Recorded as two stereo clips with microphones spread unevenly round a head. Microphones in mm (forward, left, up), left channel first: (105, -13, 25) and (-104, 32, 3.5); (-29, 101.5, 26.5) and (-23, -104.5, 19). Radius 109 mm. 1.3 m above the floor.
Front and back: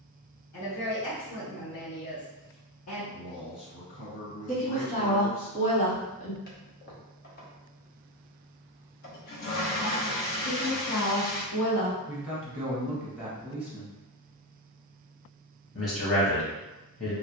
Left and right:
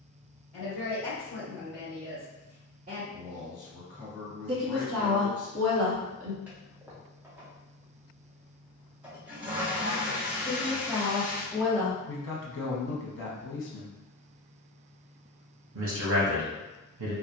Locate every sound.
0.5 s a woman speaking: 15° left, 1.6 m; by 3.0 s 35° right, 0.6 m
3.1 s a man speaking: 20° left, 1.7 m
4.5 s a woman speaking: 70° right, 0.9 m
6.5 s a toilet flushing: 5° right, 0.5 m
10.4 s a woman speaking: 5° left, 1.3 m
12.1 s a man speaking: 90° left, 0.9 m
15.8 s a man speaking: 90° right, 0.7 m